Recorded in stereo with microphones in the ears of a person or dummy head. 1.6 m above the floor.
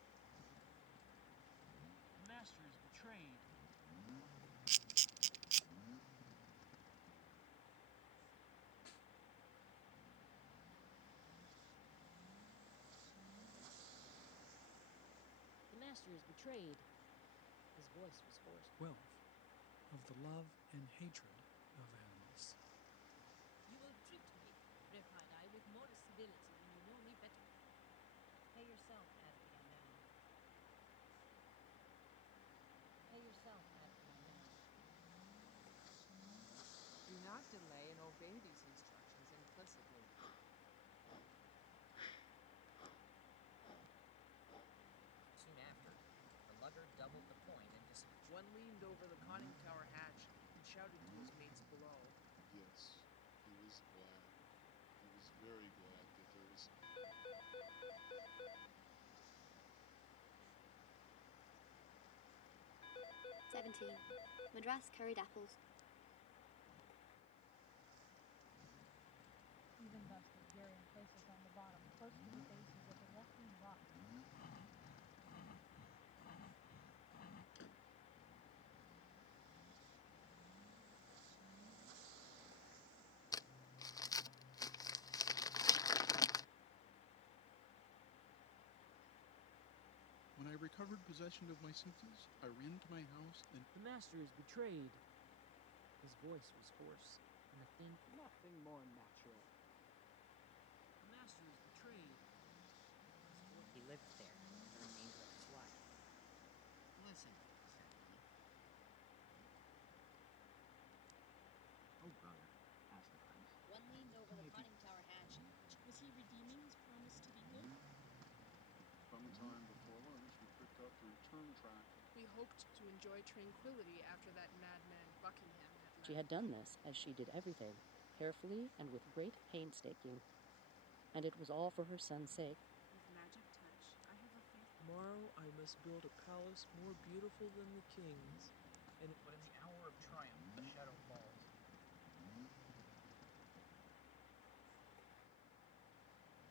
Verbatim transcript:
The master is betrayed. The master is betrayed. His voice was hoarse. twelve. Of the love and hatred of animals. You will treat me, replied I, with more civility when you know me better. Pay yourself, added the unknown. Pay yourself, added the unknown. Do not delay and obey these instructions implicitly. Soon after, the lugger doubled the point and disappeared. One leaned over the conning tower hatch and shouted to his mates below. Yes, he was glad. He was very glad that there was... seventeen. Madras curried apples. Even thus was Gary in places on the bottom, close to the bases of the left-wing rock. When I recovered possession of my senses, I ran to my house and... The master is betrayed. His voice was hoarse, and I think nothing more natural. The master is betrayed. He lived there the remainder of his life. Listen, said he. Oh, brother, asked the prince. One leaned over the conning tower hatch. Was he redeeming his promise to be good? From the time before lunch, we picked up the return track. We hoped to enjoy tranquility after that madman Buckingham had left. She had done this, as she did everything, carefully and with great painstaking. And it was all for her son's sake. With magic touch, I have a faith. Tomorrow I must build a palace more beautiful than the king's. And but in the hour of triumph, the shadow falls.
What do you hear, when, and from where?
2.2 s a man speaking: centre (ahead or behind)
4.7 s a camera shutter: 45° right (ahead or behind)
8.8 s a snare drum: 65° left (ahead or behind)
15.7 s a man speaking: 40° left (ahead or behind)
18.8 s a man speaking: 80° left
23.7 s a woman speaking: 90° left
28.5 s a woman speaking: 45° left (ahead or behind)
33.1 s a woman speaking: 30° right (ahead or behind)
37.1 s a woman speaking: 15° left (ahead or behind)
40.2 s a whoosh: 30° left (ahead or behind)
45.4 s a man speaking: 70° left (ahead or behind)
48.3 s a woman speaking: 60° left (ahead or behind)
52.5 s a man speaking: 25° left (ahead or behind)
56.8 s a phone ringing: 30° left (ahead or behind)
63.5 s a woman speaking: 50° left (ahead or behind)
69.8 s a woman speaking: 10° left (ahead or behind)
74.3 s breathing: 60° left (ahead or behind)
77.5 s a door slam: 70° left (ahead or behind)
83.3 s crumpling: 20° left (ahead or behind)
90.4 s a man speaking: 60° left (ahead or behind)
93.8 s a man speaking: 75° right (ahead or behind)
98.1 s a man speaking: 10° left (ahead or behind)
101.0 s a man speaking: 85° left
103.7 s a man speaking: centre (ahead or behind)
107.0 s a man speaking: 85° left
112.0 s a man speaking: 5° right (ahead or behind)
113.7 s a woman speaking: 40° left (ahead or behind)
115.8 s a woman speaking: 45° left (ahead or behind)
119.1 s a man speaking: 30° left (ahead or behind)
122.2 s a woman speaking: 75° left (ahead or behind)
126.0 s a woman speaking: 30° right (ahead or behind)
132.9 s a woman speaking: 90° left
134.8 s a woman speaking: 85° left
139.2 s a man speaking: 15° left (ahead or behind)